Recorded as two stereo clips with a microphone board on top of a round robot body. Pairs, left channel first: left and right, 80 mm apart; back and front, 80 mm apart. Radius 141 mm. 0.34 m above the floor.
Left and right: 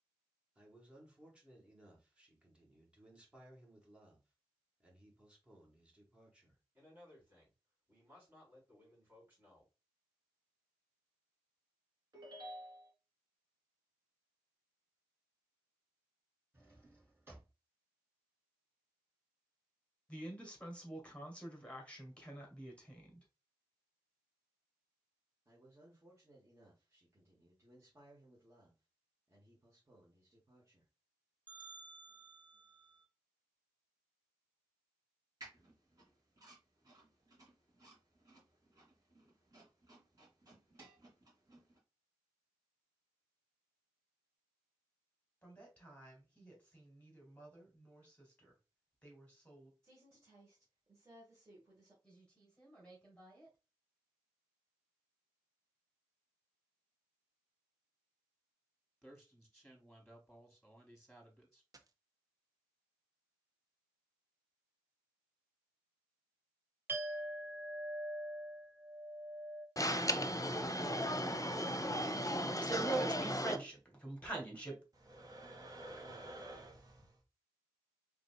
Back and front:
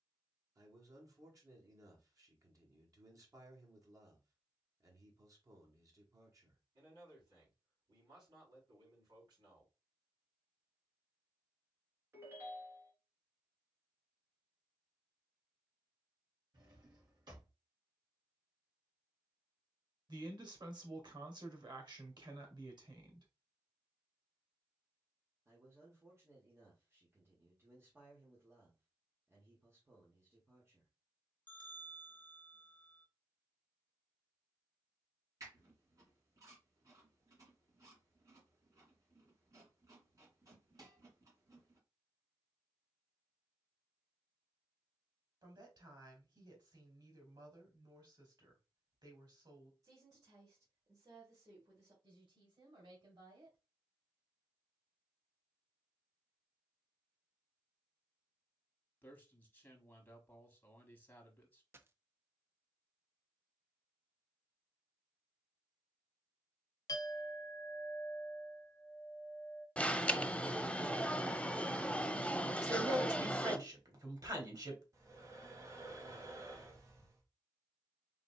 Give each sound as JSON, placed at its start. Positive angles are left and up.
{"t": 0.6, "sound": "a man speaking", "azimuth_deg": -20, "distance_m": 1.9}
{"t": 6.8, "sound": "a man speaking", "azimuth_deg": -25, "distance_m": 3.5}
{"t": 12.1, "sound": "a ringtone", "azimuth_deg": -60, "distance_m": 2.0}
{"t": 16.5, "sound": "a drawer", "azimuth_deg": -30, "distance_m": 3.0}
{"t": 20.1, "sound": "a man speaking", "azimuth_deg": 15, "distance_m": 1.9}
{"t": 25.4, "sound": "a man speaking", "azimuth_deg": -45, "distance_m": 1.8}
{"t": 31.5, "sound": "a bell", "azimuth_deg": -105, "distance_m": 1.4}
{"t": 35.4, "sound": "a squeak", "azimuth_deg": -45, "distance_m": 2.5}
{"t": 40.8, "sound": "dishes clattering", "azimuth_deg": -35, "distance_m": 3.0}
{"t": 45.4, "sound": "a woman speaking", "azimuth_deg": 15, "distance_m": 3.0}
{"t": 49.8, "sound": "a woman speaking", "azimuth_deg": -35, "distance_m": 2.5}
{"t": 52.0, "sound": "a woman speaking", "azimuth_deg": 10, "distance_m": 2.5}
{"t": 59.0, "sound": "a man speaking", "azimuth_deg": 160, "distance_m": 1.4}
{"t": 61.7, "sound": "a dropped coin", "azimuth_deg": -55, "distance_m": 0.7}
{"t": 66.9, "sound": "a clink", "azimuth_deg": -150, "distance_m": 1.1}
{"t": 69.8, "sound": "an alarm", "azimuth_deg": 110, "distance_m": 0.7}
{"t": 72.6, "sound": "a man speaking", "azimuth_deg": 15, "distance_m": 2.0}
{"t": 74.9, "sound": "breathing", "azimuth_deg": -50, "distance_m": 1.2}